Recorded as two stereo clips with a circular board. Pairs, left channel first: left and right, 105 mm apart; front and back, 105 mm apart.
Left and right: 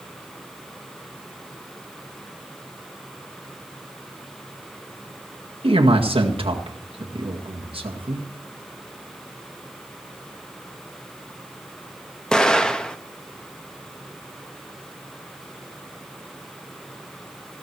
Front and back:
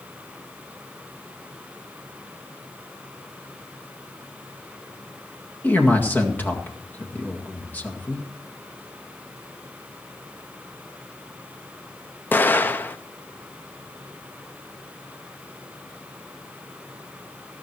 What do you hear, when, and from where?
5.6 s a man speaking: 70° right, 2.0 m
12.3 s an explosion: 20° left, 0.7 m